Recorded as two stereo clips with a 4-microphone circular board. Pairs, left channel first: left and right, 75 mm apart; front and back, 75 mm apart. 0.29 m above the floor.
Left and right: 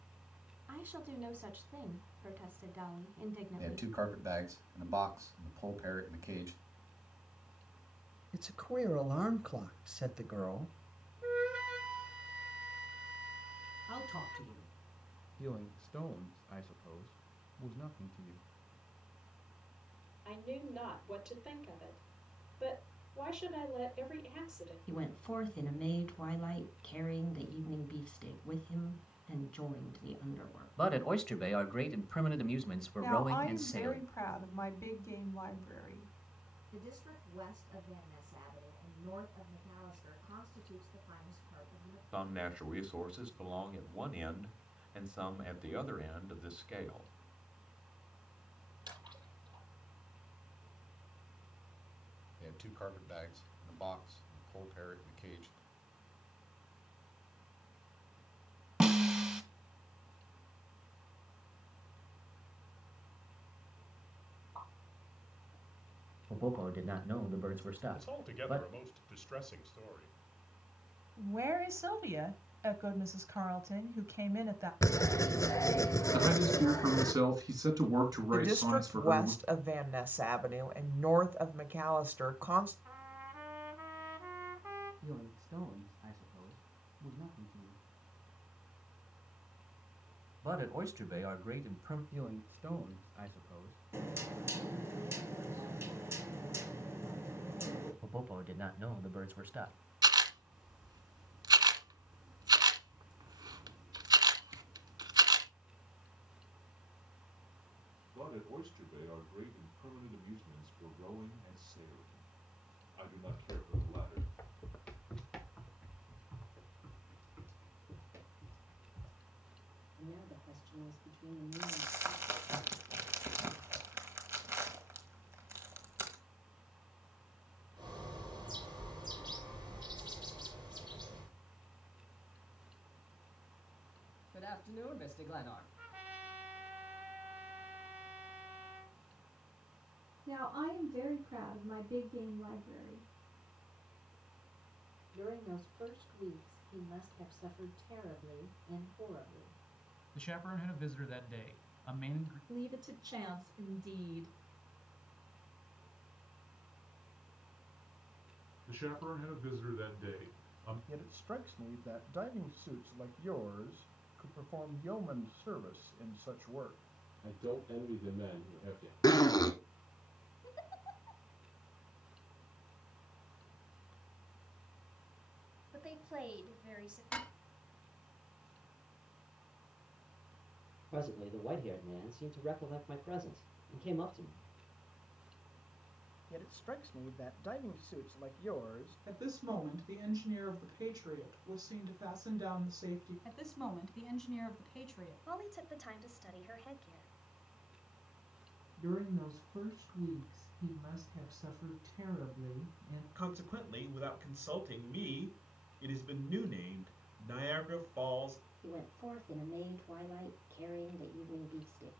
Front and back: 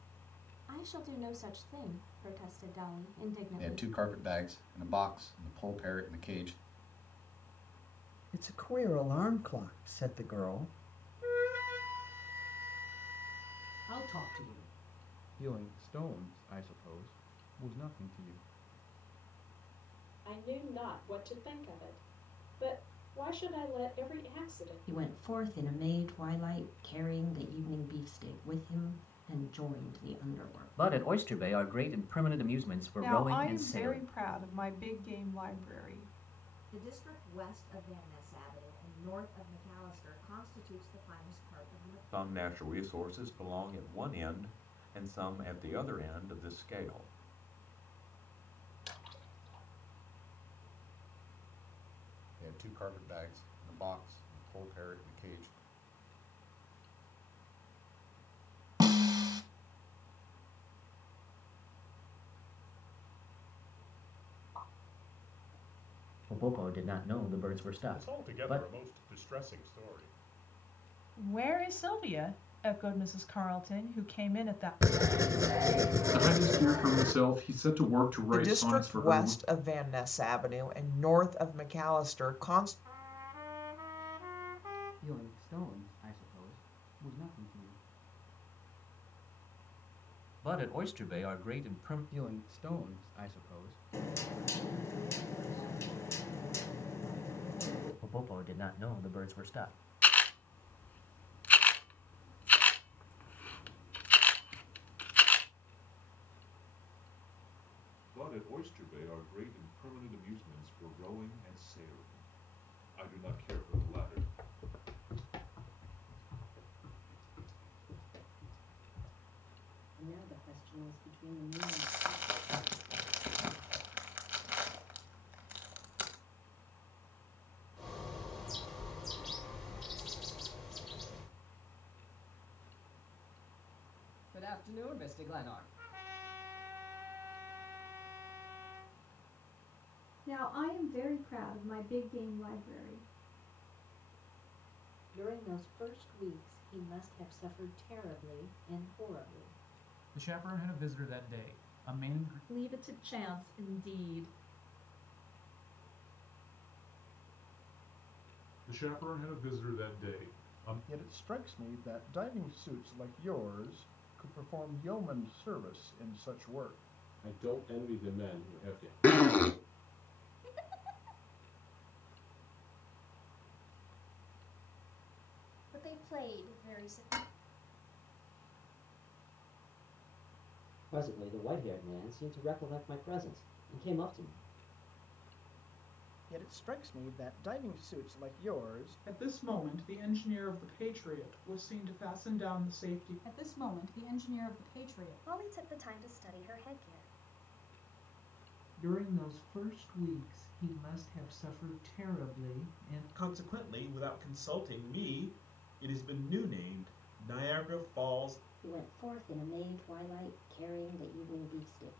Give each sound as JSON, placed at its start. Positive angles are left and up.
{"t": 0.7, "sound": "a woman speaking", "azimuth_deg": -150, "distance_m": 2.0}
{"t": 3.6, "sound": "a man speaking", "azimuth_deg": -105, "distance_m": 2.0}
{"t": 8.3, "sound": "a man speaking", "azimuth_deg": -20, "distance_m": 1.2}
{"t": 11.2, "sound": "a flute", "azimuth_deg": -155, "distance_m": 0.8}
{"t": 13.9, "sound": "a man speaking", "azimuth_deg": 5, "distance_m": 4.0}
{"t": 15.4, "sound": "a man speaking", "azimuth_deg": 35, "distance_m": 0.9}
{"t": 20.2, "sound": "a woman speaking", "azimuth_deg": -10, "distance_m": 7.0}
{"t": 24.9, "sound": "a woman speaking", "azimuth_deg": 15, "distance_m": 3.0}
{"t": 30.8, "sound": "a man speaking", "azimuth_deg": 15, "distance_m": 1.4}
{"t": 33.0, "sound": "a woman speaking", "azimuth_deg": 60, "distance_m": 2.0}
{"t": 36.7, "sound": "a woman speaking", "azimuth_deg": -100, "distance_m": 2.5}
{"t": 42.1, "sound": "a man speaking", "azimuth_deg": -160, "distance_m": 1.6}
{"t": 48.9, "sound": "a splash", "azimuth_deg": -90, "distance_m": 7.5}
{"t": 52.4, "sound": "a man speaking", "azimuth_deg": 175, "distance_m": 1.3}
{"t": 58.8, "sound": "a snare drum", "azimuth_deg": -165, "distance_m": 1.8}
{"t": 64.5, "sound": "a pop", "azimuth_deg": -15, "distance_m": 4.0}
{"t": 66.3, "sound": "a man speaking", "azimuth_deg": -130, "distance_m": 1.3}
{"t": 68.0, "sound": "a man speaking", "azimuth_deg": 165, "distance_m": 1.5}
{"t": 71.2, "sound": "a woman speaking", "azimuth_deg": -60, "distance_m": 1.5}
{"t": 74.8, "sound": "writing", "azimuth_deg": 130, "distance_m": 0.9}
{"t": 76.1, "sound": "a man speaking", "azimuth_deg": -115, "distance_m": 3.0}
{"t": 78.3, "sound": "a woman speaking", "azimuth_deg": -90, "distance_m": 1.1}
{"t": 82.8, "sound": "a trumpet", "azimuth_deg": -145, "distance_m": 2.0}
{"t": 85.0, "sound": "a man speaking", "azimuth_deg": -110, "distance_m": 1.8}
{"t": 90.4, "sound": "a man speaking", "azimuth_deg": -95, "distance_m": 1.4}
{"t": 92.1, "sound": "a man speaking", "azimuth_deg": -105, "distance_m": 1.3}
{"t": 93.9, "sound": "knocking", "azimuth_deg": -45, "distance_m": 1.9}
{"t": 98.0, "sound": "a man speaking", "azimuth_deg": -35, "distance_m": 1.3}
{"t": 100.0, "sound": "a camera shutter", "azimuth_deg": -70, "distance_m": 0.6}
{"t": 104.5, "sound": "a camera shutter", "azimuth_deg": -125, "distance_m": 1.6}
{"t": 108.1, "sound": "a man speaking", "azimuth_deg": -95, "distance_m": 5.0}
{"t": 113.3, "sound": "running footsteps", "azimuth_deg": 65, "distance_m": 2.5}
{"t": 120.0, "sound": "a woman speaking", "azimuth_deg": -115, "distance_m": 5.5}
{"t": 121.5, "sound": "crumpling", "azimuth_deg": -125, "distance_m": 1.6}
{"t": 127.8, "sound": "a bird", "azimuth_deg": -90, "distance_m": 7.0}
{"t": 134.3, "sound": "a man speaking", "azimuth_deg": 30, "distance_m": 2.0}
{"t": 135.8, "sound": "a trumpet", "azimuth_deg": -150, "distance_m": 1.8}
{"t": 140.3, "sound": "a woman speaking", "azimuth_deg": -75, "distance_m": 3.5}
{"t": 145.1, "sound": "a woman speaking", "azimuth_deg": -85, "distance_m": 7.0}
{"t": 150.2, "sound": "a man speaking", "azimuth_deg": 160, "distance_m": 1.4}
{"t": 152.5, "sound": "a woman speaking", "azimuth_deg": -110, "distance_m": 4.5}
{"t": 158.7, "sound": "a man speaking", "azimuth_deg": -30, "distance_m": 4.5}
{"t": 160.9, "sound": "a man speaking", "azimuth_deg": -125, "distance_m": 1.0}
{"t": 167.2, "sound": "a man speaking", "azimuth_deg": -90, "distance_m": 3.5}
{"t": 169.0, "sound": "a zipper", "azimuth_deg": 65, "distance_m": 1.2}
{"t": 170.4, "sound": "a giggle", "azimuth_deg": 100, "distance_m": 1.0}
{"t": 175.7, "sound": "a woman speaking", "azimuth_deg": -20, "distance_m": 2.5}
{"t": 177.1, "sound": "dishes clattering", "azimuth_deg": 155, "distance_m": 0.7}
{"t": 180.9, "sound": "a man speaking", "azimuth_deg": -15, "distance_m": 5.5}
{"t": 186.3, "sound": "a man speaking", "azimuth_deg": 85, "distance_m": 0.9}
{"t": 189.1, "sound": "a woman speaking", "azimuth_deg": -70, "distance_m": 4.5}
{"t": 193.2, "sound": "a woman speaking", "azimuth_deg": 5, "distance_m": 1.9}
{"t": 195.3, "sound": "a woman speaking", "azimuth_deg": 175, "distance_m": 1.3}
{"t": 198.8, "sound": "a woman speaking", "azimuth_deg": -95, "distance_m": 2.5}
{"t": 203.2, "sound": "a man speaking", "azimuth_deg": -145, "distance_m": 3.0}
{"t": 208.6, "sound": "a woman speaking", "azimuth_deg": -35, "distance_m": 5.5}